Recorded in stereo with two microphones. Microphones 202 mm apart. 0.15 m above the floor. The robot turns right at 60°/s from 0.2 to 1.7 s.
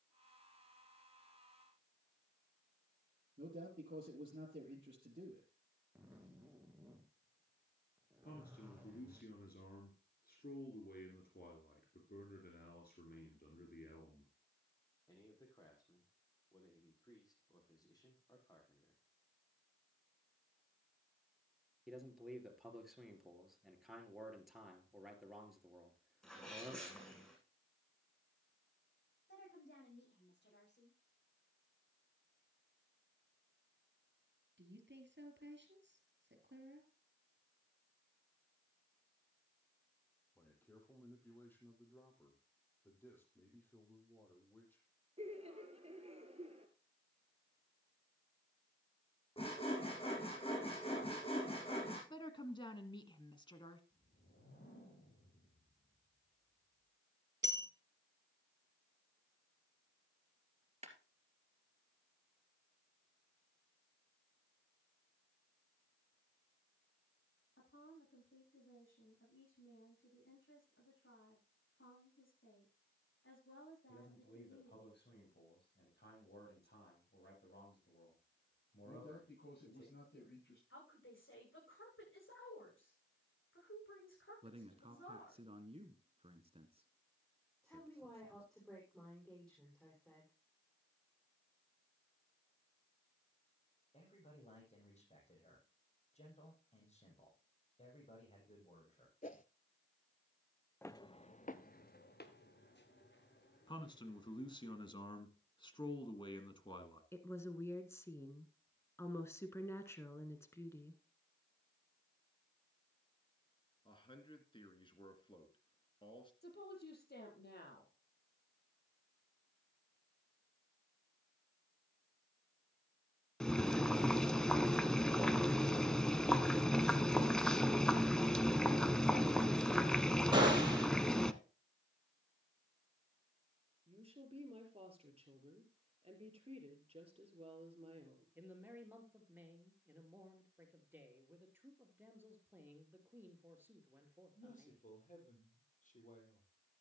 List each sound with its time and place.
3.4 s a man speaking: 50° right (ahead or behind), 3 m
6.0 s a zipper: 10° right (ahead or behind), 3 m
8.2 s a man speaking: 50° left (ahead or behind), 2.5 m
15.1 s a man speaking: 20° left (ahead or behind), 5.5 m
21.9 s a man speaking: centre (ahead or behind), 3 m
26.2 s a sneeze: 5° left (ahead or behind), 7.5 m
29.3 s a woman speaking: 60° left (ahead or behind), 7.5 m
34.6 s a woman speaking: 65° right (ahead or behind), 3 m
40.4 s a man speaking: 10° left (ahead or behind), 4.5 m
45.2 s laughter: 30° right (ahead or behind), 2 m
49.4 s sawing: 30° left (ahead or behind), 5.5 m
52.1 s a woman speaking: 25° left (ahead or behind), 1.2 m
53.9 s a whoosh: 55° left (ahead or behind), 8 m
57.4 s a bell: 70° right (ahead or behind), 1.1 m
60.8 s a clap: 35° right (ahead or behind), 2.5 m
67.6 s a woman speaking: 75° left (ahead or behind), 10 m
73.9 s a man speaking: 55° left (ahead or behind), 6 m
78.8 s a man speaking: 75° left (ahead or behind), 10 m
80.7 s a woman speaking: 80° left, 9.5 m
84.4 s a man speaking: 30° right (ahead or behind), 1.3 m
87.6 s a woman speaking: 5° left (ahead or behind), 5.5 m
93.9 s a man speaking: 35° left (ahead or behind), 7 m
99.2 s a whoosh: 40° left (ahead or behind), 0.5 m
100.8 s footsteps: 10° left (ahead or behind), 0.7 m; by 104.7 s 65° left (ahead or behind), 4 m
103.7 s a man speaking: 25° left (ahead or behind), 1.5 m
107.1 s a woman speaking: 15° left (ahead or behind), 1.6 m
113.8 s a man speaking: 25° left (ahead or behind), 2.0 m
116.4 s a woman speaking: 55° left (ahead or behind), 4 m
123.4 s boiling: 5° left (ahead or behind), 0.6 m
130.3 s a gunshot: 20° right (ahead or behind), 4 m
133.9 s a woman speaking: 30° right (ahead or behind), 3.5 m
138.3 s a man speaking: 10° right (ahead or behind), 3.5 m
144.3 s a man speaking: 40° left (ahead or behind), 4.5 m